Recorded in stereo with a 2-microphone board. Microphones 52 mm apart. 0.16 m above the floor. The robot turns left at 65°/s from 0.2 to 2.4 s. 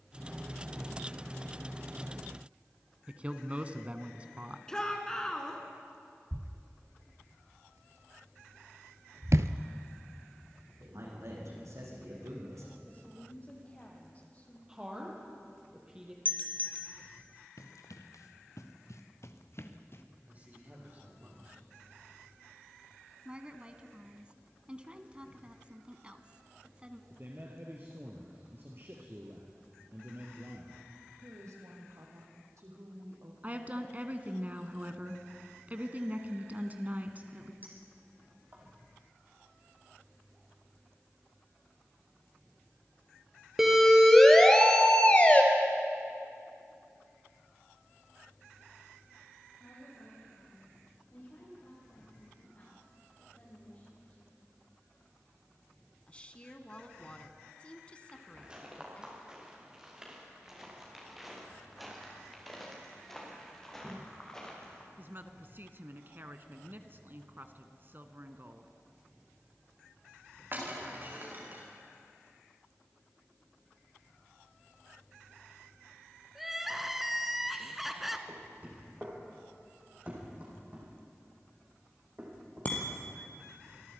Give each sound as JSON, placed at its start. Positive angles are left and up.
{"t": 3.1, "sound": "a man speaking", "side_deg": -25, "distance_m": 1.1}
{"t": 4.7, "sound": "a shout", "side_deg": 10, "distance_m": 2.0}
{"t": 6.3, "sound": "a thud", "side_deg": -75, "distance_m": 0.8}
{"t": 10.8, "sound": "a man speaking", "side_deg": -75, "distance_m": 10.0}
{"t": 12.9, "sound": "a woman speaking", "side_deg": 25, "distance_m": 5.0}
{"t": 14.7, "sound": "a woman speaking", "side_deg": -15, "distance_m": 6.0}
{"t": 16.2, "sound": "a doorbell", "side_deg": 35, "distance_m": 1.7}
{"t": 17.6, "sound": "running footsteps", "side_deg": 85, "distance_m": 2.0}
{"t": 20.3, "sound": "a man speaking", "side_deg": -30, "distance_m": 6.5}
{"t": 23.2, "sound": "a woman speaking", "side_deg": -20, "distance_m": 1.4}
{"t": 27.1, "sound": "a man speaking", "side_deg": -40, "distance_m": 3.0}
{"t": 31.2, "sound": "a woman speaking", "side_deg": -70, "distance_m": 6.0}
{"t": 33.4, "sound": "a woman speaking", "side_deg": -30, "distance_m": 1.5}
{"t": 37.6, "sound": "a clink", "side_deg": -40, "distance_m": 4.5}
{"t": 43.6, "sound": "a siren", "side_deg": -5, "distance_m": 3.0}
{"t": 49.6, "sound": "a woman speaking", "side_deg": 40, "distance_m": 8.0}
{"t": 56.1, "sound": "a woman speaking", "side_deg": 25, "distance_m": 1.6}
{"t": 58.1, "sound": "footsteps", "side_deg": -20, "distance_m": 7.5}
{"t": 65.0, "sound": "a woman speaking", "side_deg": -45, "distance_m": 1.5}
{"t": 70.5, "sound": "breaking glass", "side_deg": -40, "distance_m": 8.0}
{"t": 76.3, "sound": "crying", "side_deg": -5, "distance_m": 1.5}
{"t": 78.3, "sound": "knocking", "side_deg": -25, "distance_m": 6.5}
{"t": 82.7, "sound": "a bicycle bell", "side_deg": 35, "distance_m": 4.0}